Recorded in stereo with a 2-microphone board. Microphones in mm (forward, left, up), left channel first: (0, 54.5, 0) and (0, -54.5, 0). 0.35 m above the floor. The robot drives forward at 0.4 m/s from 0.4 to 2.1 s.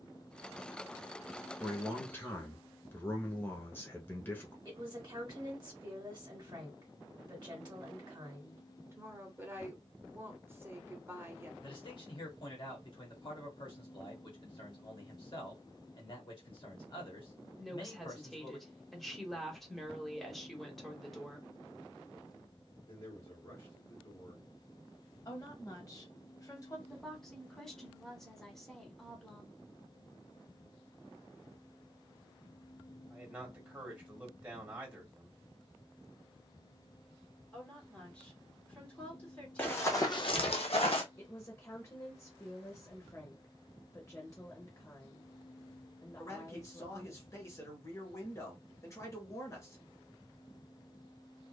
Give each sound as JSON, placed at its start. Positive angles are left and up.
{"t": 1.6, "sound": "a man speaking", "side_deg": 15, "distance_m": 1.0}
{"t": 4.7, "sound": "a woman speaking", "side_deg": -30, "distance_m": 1.3}
{"t": 8.9, "sound": "a woman speaking", "side_deg": -20, "distance_m": 0.9}
{"t": 11.6, "sound": "a man speaking", "side_deg": 50, "distance_m": 1.5}
{"t": 17.6, "sound": "a woman speaking", "side_deg": 0, "distance_m": 1.0}
{"t": 22.9, "sound": "a man speaking", "side_deg": 40, "distance_m": 1.4}
{"t": 25.2, "sound": "a woman speaking", "side_deg": 35, "distance_m": 0.9}
{"t": 26.9, "sound": "a woman speaking", "side_deg": 5, "distance_m": 0.8}
{"t": 33.1, "sound": "a man speaking", "side_deg": -15, "distance_m": 1.6}
{"t": 37.5, "sound": "a woman speaking", "side_deg": 10, "distance_m": 1.5}
{"t": 39.6, "sound": "running footsteps", "side_deg": 15, "distance_m": 0.9}
{"t": 41.2, "sound": "a woman speaking", "side_deg": 30, "distance_m": 0.9}
{"t": 46.2, "sound": "a man speaking", "side_deg": 30, "distance_m": 1.3}